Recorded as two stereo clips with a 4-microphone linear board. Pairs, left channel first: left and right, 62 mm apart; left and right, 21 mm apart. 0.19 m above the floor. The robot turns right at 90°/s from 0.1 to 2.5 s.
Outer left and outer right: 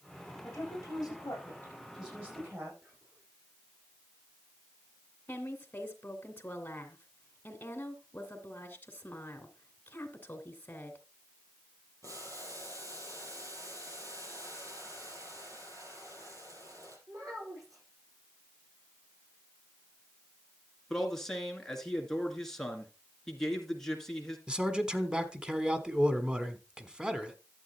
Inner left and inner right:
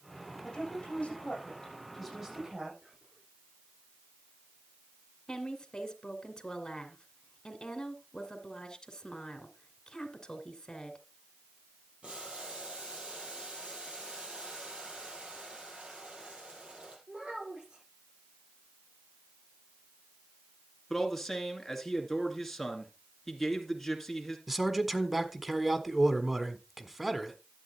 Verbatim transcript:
I took her to his apartment, dismissed the cat. Henry's face broke into a laugh, and Anna was obliged to smile. Capital, he said. But all the same, as he adored his son, he gave the gypsy his... The sergeant turned back to carry out the order, muttering, Confederate?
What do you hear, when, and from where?
0.4 s a woman speaking: 40° left, 7.5 m; by 2.7 s 130° right, 7.5 m
2.8 s whispering: 60° right (ahead or behind), 9 m
5.3 s a woman speaking: 30° left (ahead or behind), 2 m
12.0 s boiling: 60° right (ahead or behind), 4 m
17.1 s a child speaking: 60° right (ahead or behind), 8 m
20.9 s a man speaking: 5° left (ahead or behind), 2 m
24.5 s a man speaking: 10° right (ahead or behind), 1.2 m